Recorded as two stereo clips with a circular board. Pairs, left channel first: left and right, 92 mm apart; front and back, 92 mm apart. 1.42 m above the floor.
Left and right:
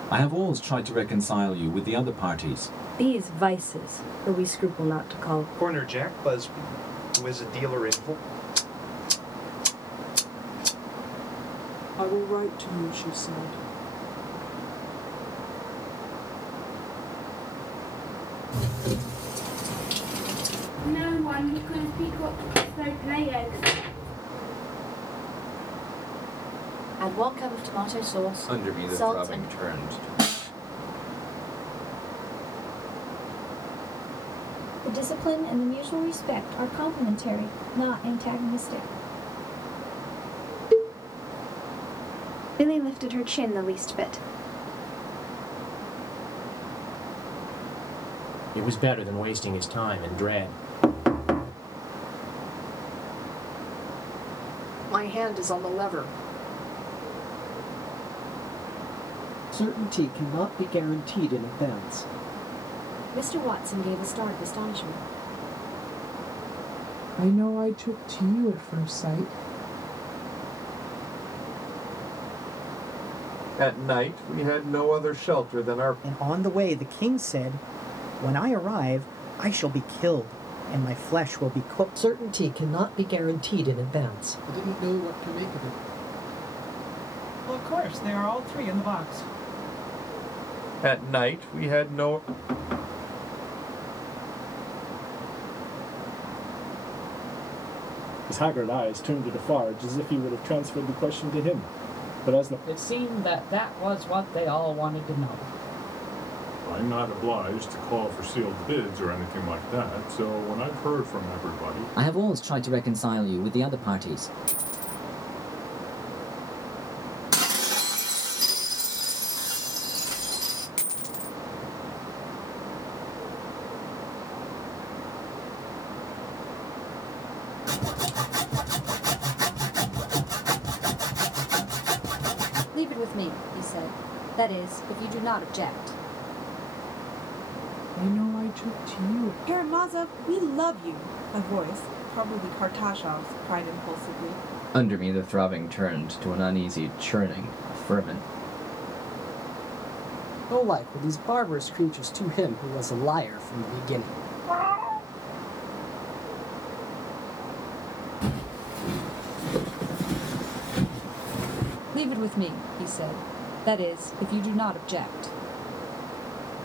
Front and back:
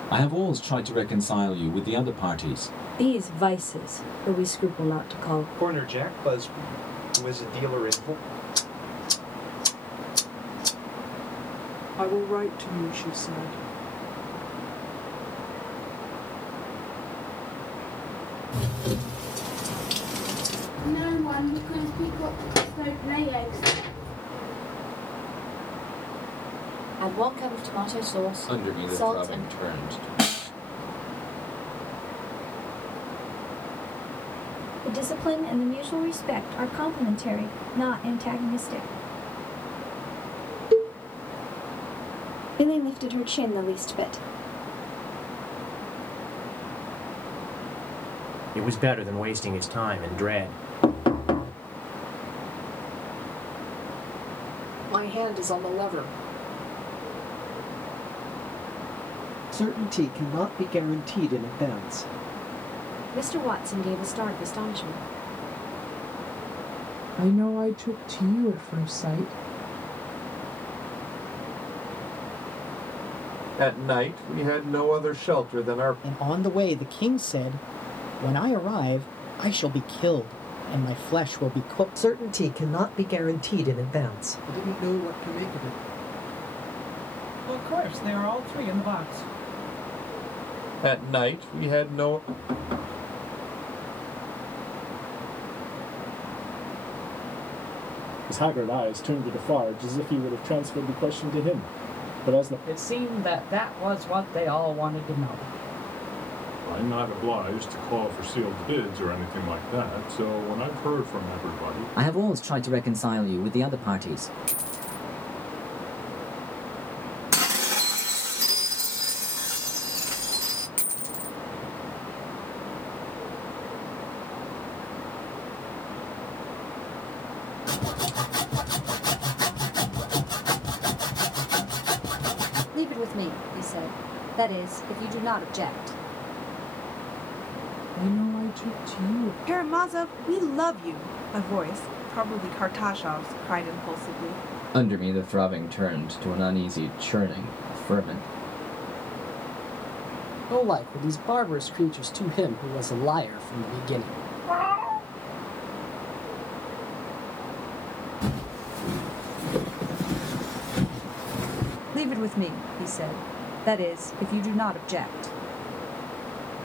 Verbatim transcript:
I have always tried to reconcile you with the other parties. These vices, or we scruple not to call. Coroner Jack Busby, who is a dealer in... I will write to you, she said. No one can pick up those layers. Add one cup of tomato sauce, under me the salt and turned. The discipline and the mutual respect are complementary, not antagonistic. Billy lifted her chin the least bit. It was better than wasting his time in dread. My hand is on the lever. Certainty cannot be guaranteed in advance. Mister Watson gave a start of astonishment. I know I took to you at first sight. At night, we had no other shelter than our... And on the way, the king said, when I arrive, I shall be killed, and my flesh will be cooked. Certainty cannot be guaranteed in advance. I didn't know what to make of it. Well, of course, they are all three in the box. At night, we had no... His haggard eyes turned to Defarge as if he would have transferred the question to him. But as the... It seemed that that was what they all wanted to know. I'm not obliged to call for sealed bids or anything like that, so when I've heard from everybody... I have always tried to reconcile you with the other parties. Leave it with me, he said. That is, if you do not object. I know I took to you. Karamazov, we love you. A voice, probably Kartashov's, cried impulsively. Under me the throbbing turned to an uneasy churning, fervent. No life were these barbarous creatures to him who was a liar from the beginning. Leave it with me, he said. That is, if you do not object.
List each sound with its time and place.
0.1 s a man speaking: 25° right, 1.0 m
3.0 s a woman speaking: 20° right, 0.9 m
5.6 s a man speaking: 175° right, 1.2 m
7.1 s ticking: 15° right, 1.3 m
12.0 s a woman speaking: 75° left, 0.7 m
18.5 s running footsteps: 120° right, 1.8 m; by 20.7 s 45° right, 1.4 m
20.8 s a child speaking: 25° right, 1.0 m
27.0 s a woman speaking: 165° right, 1.2 m
28.5 s a man speaking: 25° right, 0.7 m
30.2 s a snare drum: 90° right, 1.5 m
34.8 s a woman speaking: 100° right, 1.5 m
40.7 s a cowbell: 170° right, 1.1 m
42.6 s a woman speaking: 10° right, 0.7 m
48.5 s a man speaking: 115° left, 0.7 m
50.8 s knocking: straight ahead, 0.7 m
54.9 s a woman speaking: 170° right, 1.1 m
59.5 s a man speaking: 90° left, 0.7 m
63.1 s a woman speaking: 95° right, 1.0 m
67.2 s a woman speaking: 135° right, 0.6 m
73.6 s a man speaking: 140° right, 1.0 m
76.0 s a man speaking: 30° right, 0.5 m
82.0 s a man speaking: 60° right, 0.8 m
84.5 s a man speaking: 55° right, 0.7 m
87.5 s a man speaking: 175° right, 1.5 m
90.8 s a man speaking: 20° left, 0.8 m
92.3 s knocking: straight behind, 1.5 m
98.3 s a man speaking: 165° right, 0.9 m
102.7 s a man speaking: 120° left, 0.9 m
106.7 s a man speaking: 155° right, 1.1 m
112.0 s a man speaking: 125° right, 0.6 m
114.5 s a dropped coin: 85° left, 1.4 m
117.3 s dishes clattering: 125° right, 0.9 m
120.8 s a dropped coin: 20° left, 0.8 m
127.7 s sawing: 40° right, 0.6 m
132.7 s a woman speaking: 135° left, 0.7 m
138.0 s a woman speaking: 15° right, 1.2 m
139.5 s a woman speaking: 95° right, 0.6 m
144.7 s a man speaking: 170° right, 0.6 m
150.5 s a man speaking: 40° left, 0.6 m
154.5 s a cat meowing: 85° right, 0.7 m
158.2 s footsteps: 155° right, 1.8 m; by 161.8 s 40° left, 1.6 m
161.9 s a woman speaking: 120° right, 0.6 m